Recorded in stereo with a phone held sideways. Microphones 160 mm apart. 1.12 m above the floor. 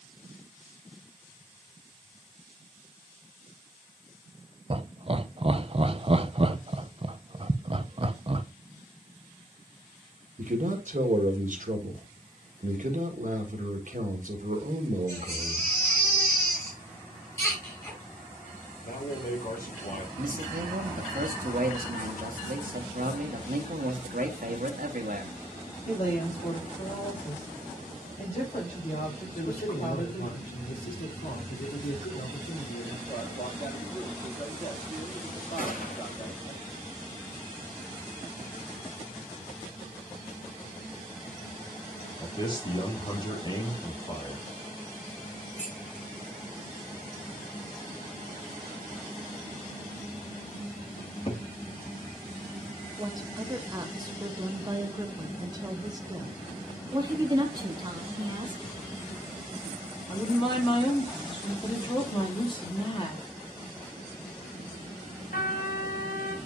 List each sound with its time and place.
4.7 s laughter: 40° right (ahead or behind), 0.6 m
10.4 s a man speaking: 60° right (ahead or behind), 1.6 m
15.1 s a baby crying: 20° left (ahead or behind), 5 m
18.9 s a man speaking: 65° left (ahead or behind), 2 m
20.1 s a man speaking: 70° right (ahead or behind), 1.4 m
25.9 s a woman speaking: 45° left (ahead or behind), 6 m
29.3 s a man speaking: 75° left (ahead or behind), 3 m
33.1 s a man speaking: 40° left (ahead or behind), 6 m
35.6 s a gunshot: 65° left (ahead or behind), 1.7 m
42.2 s a man speaking: 30° left (ahead or behind), 2.5 m
45.6 s dishes clattering: 10° left (ahead or behind), 4 m
51.0 s a cupboard door: 40° left (ahead or behind), 1.3 m
53.0 s a woman speaking: 25° right (ahead or behind), 1.2 m
56.9 s a woman speaking: 30° right (ahead or behind), 1.9 m
60.1 s a woman speaking: 30° left (ahead or behind), 2.5 m
65.3 s a trumpet: 70° left (ahead or behind), 3 m